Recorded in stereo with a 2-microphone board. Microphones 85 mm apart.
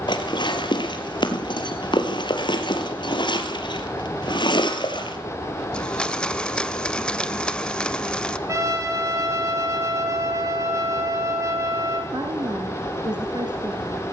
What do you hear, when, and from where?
0.1 s dishes clattering: 60° left (ahead or behind), 2.5 m
5.7 s a blender: 10° left (ahead or behind), 0.8 m
8.5 s a trumpet: 35° right (ahead or behind), 4.5 m
12.1 s a woman speaking: 55° right (ahead or behind), 2.5 m